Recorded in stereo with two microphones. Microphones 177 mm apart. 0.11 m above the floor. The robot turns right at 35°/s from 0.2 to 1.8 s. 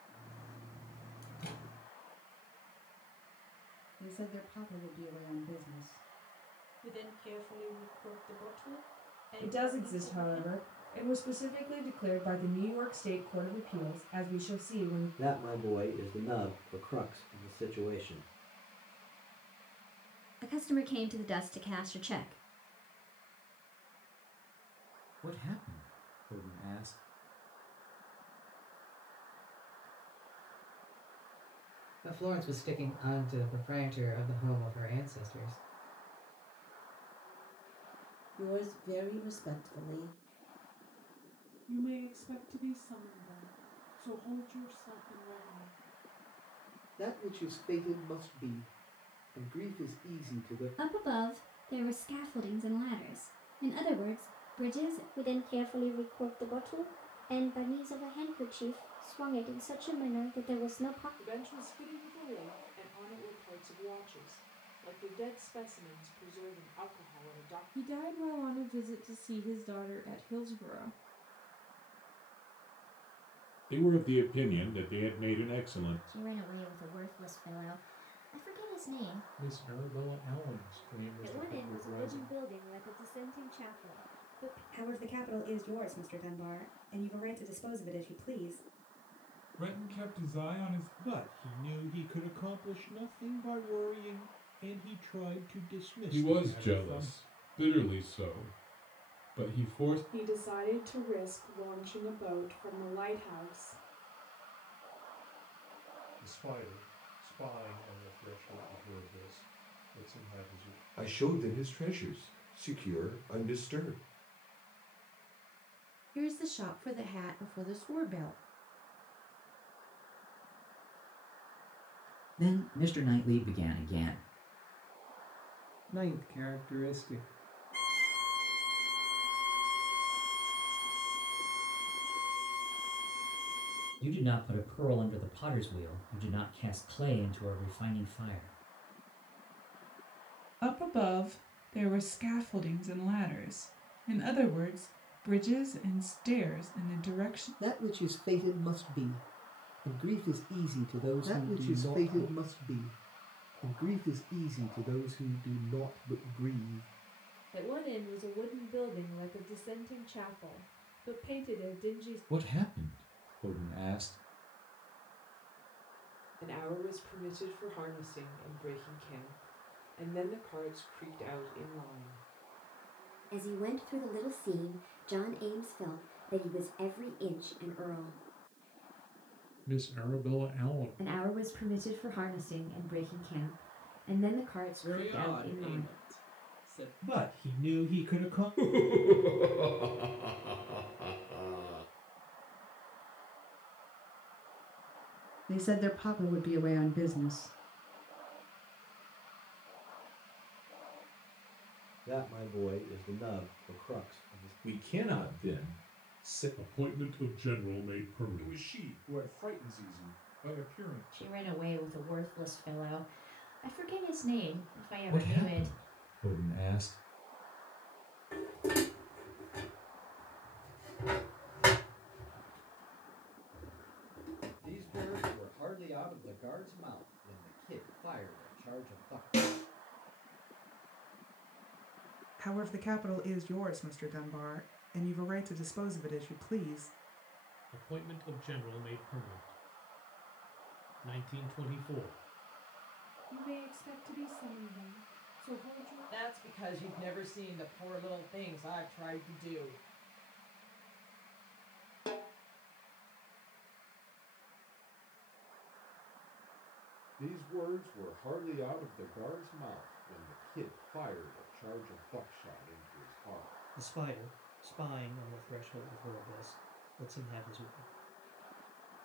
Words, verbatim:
They said their papa would be away on business. We then carefully recork the bottle. It does exist, however, and was specifically declared by the New York State Court of Appeals, as we shall see when... That, my boy, is the nub or crux of the situation. A customer came to the desk to cash a check. What happened? Holden asked. But Florence was sticking on to the proprietor of the home of her ancestors. Yours very respectfully. You may expect to be summoned then, so hold yourself in readiness. That which is fated must be, and grief is easy to the... Up above, there were scaffoldings and ladders. In other words, bridges. We then carefully recorked the bottle, and by means of a handkerchief, swung it in such a manner that there was no pocket. The bench was fitted with a lamp, and on it were parts of watches, like the dead specimens preserved in alcohol in a dock. He died while on a visit to see his daughter at Hillsborough. They were of the opinion that they had made an excellent... She ran away with a worthless fellow. I forget his name. Miss Arabella Allen's claim was... At one end was a wooden building like a dissenting chapel. But however, the capital is yours, Mister Dunbar, and you've a right to dispose of it as you please. Renton kept his eye on his gut. He knew he could accomplish nothing by worrying, and he tried to dismiss... He was jealous, bitterly so. But he forced... He decided to risk launching a boat from the lighthouse. The spider, spying on the threshold before this, lets him have his... I showed them his treasures, secure, undisturbed. Here's the shop for the hat and for the sword belt. Then Mister Knightley began again. Ninth characteristic. You did not put a pearl under the potter's wheel. You did not cast clay into a refining fire. Up above, there were scaffoldings and ladders. In other words, bridges and stairs in the direction... That which is fated must be, and grief is easy to those that who do not... That which is fated must be, and grief is easy to those who do not but grieve. At one end was a wooden building like a dissenting chapel, but painted a dingy... What happened? Holden asked. An hour was permitted for harnessing and breaking camp, and then the carts creaked out in line. As he went through the little scene, John Ames felt that he was every inch an earl. Miss Arabella Allen. An hour was permitted for harnessing and breaking camp, and then the carts creaked out in line. Said, but he knew he could accomplish... They said their papa would be away on business. That, my boy, is the nub or crux of this. We cannot, then, set appointment of general made permanent. It was she who had frightened Zizi by appearing. She ran away with a worthless fellow. I forget his name, if I ever what knew happened? It. Holden asked. These birds were hardly out of the guard's mouth when the kid fired a charge of buckshot. However, the capital is yours, Mister Dunbar, and you've a right to dispose of it as you please. Appointment of general made permanent. nineteen twenty-four. You may expect to be summoned then, so hold your... That's because you've never seen the poor little things I've tried to do. These words were hardly out of the guard's mouth when the kid fired a charge of buckshot into his heart. The spider, spying on the threshold of her abyss, lets him have his way.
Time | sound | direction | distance
1.2 | a microwave | 60° left (ahead or behind) | 1.7 m
4.0 | a woman speaking | 30° left (ahead or behind) | 1.9 m
6.8 | a woman speaking | 5° left (ahead or behind) | 3 m
9.4 | a woman speaking | 50° right (ahead or behind) | 2.5 m
15.2 | a man speaking | 10° right (ahead or behind) | 1.8 m
20.4 | a woman speaking | 5° right (ahead or behind) | 1.3 m
25.2 | a man speaking | 15° right (ahead or behind) | 1.3 m
32.0 | a man speaking | 35° right (ahead or behind) | 2.5 m
38.4 | a woman speaking | 15° left (ahead or behind) | 2.5 m
41.7 | a woman speaking | 35° right (ahead or behind) | 2.5 m
47.0 | a man speaking | 10° left (ahead or behind) | 3 m
50.8 | a woman speaking | 25° right (ahead or behind) | 1.9 m
55.2 | a woman speaking | 5° left (ahead or behind) | 3 m
61.2 | a woman speaking | 10° left (ahead or behind) | 3 m
67.8 | a woman speaking | 25° right (ahead or behind) | 2 m
73.7 | a man speaking | 30° left (ahead or behind) | 1.9 m
76.1 | a woman speaking | 20° right (ahead or behind) | 1.6 m
79.4 | a man speaking | 20° left (ahead or behind) | 2 m
81.2 | a woman speaking | 40° right (ahead or behind) | 1.8 m
84.7 | a woman speaking | 40° left (ahead or behind) | 2 m
89.6 | a man speaking | 5° left (ahead or behind) | 3.5 m
91.0 | a man speaking | 40° right (ahead or behind) | 1.6 m
96.1 | a man speaking | 30° left (ahead or behind) | 2 m
100.1 | a woman speaking | 60° right (ahead or behind) | 3 m
106.2 | a man speaking | 60° right (ahead or behind) | 2.5 m
111.0 | a man speaking | 5° right (ahead or behind) | 2.5 m
116.2 | a woman speaking | 5° right (ahead or behind) | 2 m
122.4 | a man speaking | 20° left (ahead or behind) | 1.5 m
125.9 | a man speaking | 10° left (ahead or behind) | 1.4 m
127.7 | a violin | 10° left (ahead or behind) | 2.5 m
134.0 | a man speaking | 30° left (ahead or behind) | 2 m
140.6 | a woman speaking | centre (ahead or behind) | 2 m
147.6 | a man speaking | 30° right (ahead or behind) | 1.3 m
151.2 | a man speaking | 15° right (ahead or behind) | 1.2 m
157.5 | a woman speaking | 20° left (ahead or behind) | 1.6 m
162.3 | a man speaking | 30° right (ahead or behind) | 1.5 m
166.4 | a woman speaking | 5° left (ahead or behind) | 3 m
173.3 | a woman speaking | 10° right (ahead or behind) | 1.9 m
179.7 | a man speaking | 5° left (ahead or behind) | 1.7 m
181.0 | a woman speaking | 15° right (ahead or behind) | 1.4 m
184.8 | a woman speaking | 35° left (ahead or behind) | 1.4 m
187.0 | a man speaking | 45° right (ahead or behind) | 1.9 m
188.6 | laughter | 10° left (ahead or behind) | 1.7 m
195.5 | a woman speaking | 5° left (ahead or behind) | 1.4 m
202.1 | a man speaking | 5° right (ahead or behind) | 2.5 m
204.6 | a man speaking | 60° right (ahead or behind) | 2.5 m
206.6 | a man speaking | 30° right (ahead or behind) | 1.8 m
208.4 | a man speaking | 55° right (ahead or behind) | 3 m
211.1 | a woman speaking | 60° right (ahead or behind) | 3 m
215.1 | a man speaking | 60° left (ahead or behind) | 3 m
218.3 | dishes clattering | 10° left (ahead or behind) | 3 m
224.6 | a man speaking | 60° right (ahead or behind) | 2.5 m
229.3 | a snare drum | 40° left (ahead or behind) | 1.7 m
232.4 | a woman speaking | centre (ahead or behind) | 1.3 m
237.7 | a man speaking | 5° left (ahead or behind) | 1.7 m
243.3 | a woman speaking | 55° right (ahead or behind) | 2 m
246.1 | a woman speaking | 10° left (ahead or behind) | 3 m
252.1 | a snare drum | 25° left (ahead or behind) | 1.2 m
257.2 | a man speaking | 45° right (ahead or behind) | 2 m
263.8 | a man speaking | 40° right (ahead or behind) | 1.5 m